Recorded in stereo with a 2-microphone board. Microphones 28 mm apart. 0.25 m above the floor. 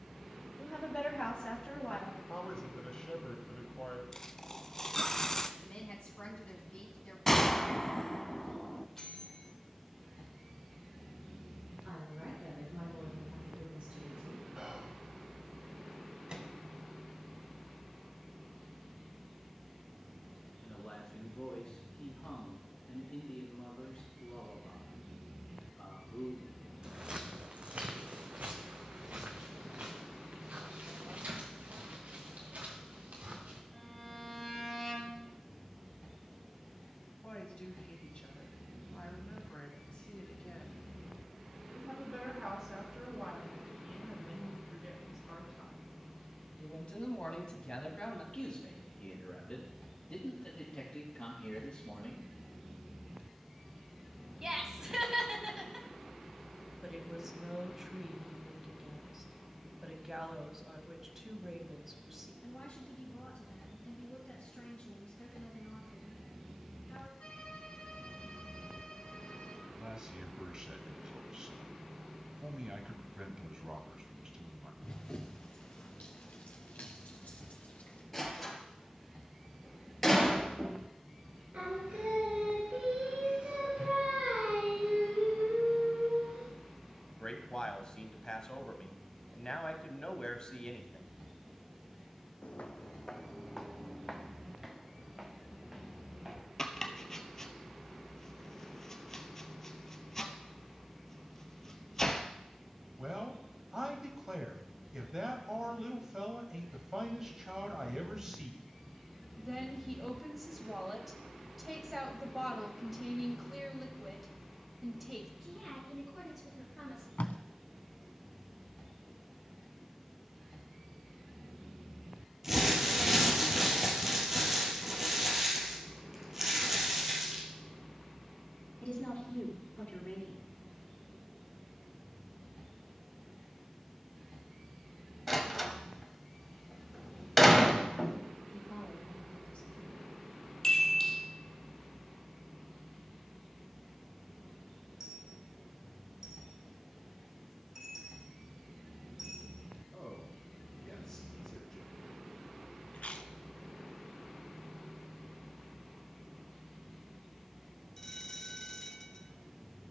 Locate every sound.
0.6 s a woman speaking: 25° left (ahead or behind), 1.2 m; by 2.2 s 50° left (ahead or behind), 1.8 m
2.3 s a man speaking: 30° left (ahead or behind), 1.3 m
4.1 s a dropped coin: 20° left (ahead or behind), 0.5 m
5.6 s a woman speaking: 50° left (ahead or behind), 2.5 m
7.3 s a gunshot: 15° left (ahead or behind), 0.5 m
8.9 s a bell: 20° left (ahead or behind), 3.5 m
11.8 s a woman speaking: 55° right (ahead or behind), 4.5 m
14.6 s whispering: 30° right (ahead or behind), 1.0 m
16.3 s a microwave: 40° right (ahead or behind), 1.4 m
20.6 s a man speaking: 35° left (ahead or behind), 3 m
26.8 s footsteps: 30° right (ahead or behind), 1.1 m; by 33.6 s 70° right (ahead or behind), 3.5 m
33.7 s a violin: 5° right (ahead or behind), 3 m
37.2 s a woman speaking: 45° left (ahead or behind), 2 m
41.7 s a woman speaking: 15° right (ahead or behind), 4 m
46.6 s a man speaking: 40° left (ahead or behind), 1.5 m
48.3 s a man speaking: 40° left (ahead or behind), 4.5 m
54.4 s laughter: 20° right (ahead or behind), 1.8 m
56.8 s a woman speaking: 15° right (ahead or behind), 1.2 m
62.4 s a woman speaking: 60° left (ahead or behind), 3 m
67.2 s a violin: 65° left (ahead or behind), 3 m
69.7 s a man speaking: 30° right (ahead or behind), 1.3 m
74.8 s running footsteps: 35° left (ahead or behind), 1.4 m; by 78.0 s 70° left (ahead or behind), 2.5 m
78.1 s a door slam: 10° left (ahead or behind), 3.5 m
81.5 s singing: 65° right (ahead or behind), 4 m
87.1 s a man speaking: 25° left (ahead or behind), 1.1 m
92.4 s footsteps: 70° left (ahead or behind), 0.6 m; by 96.5 s 15° right (ahead or behind), 3.5 m
96.6 s chopping: 15° left (ahead or behind), 0.9 m
103.0 s a man speaking: 20° right (ahead or behind), 1.3 m
109.4 s a woman speaking: 5° right (ahead or behind), 1.1 m
115.4 s a woman speaking: 5° right (ahead or behind), 4 m
117.2 s tape being pulled: 65° left (ahead or behind), 0.6 m
122.4 s crumpling: 10° right (ahead or behind), 2.5 m
128.8 s a woman speaking: 55° left (ahead or behind), 3.5 m
135.3 s a door slam: centre (ahead or behind), 1.2 m
138.5 s a woman speaking: 45° left (ahead or behind), 1.4 m
140.6 s a chime: 20° left (ahead or behind), 1.4 m
145.0 s a dropped coin: 15° right (ahead or behind), 4.5 m
149.9 s a man speaking: 20° left (ahead or behind), 4 m
152.9 s chewing: 65° left (ahead or behind), 0.6 m
158.0 s a bell: 20° left (ahead or behind), 0.8 m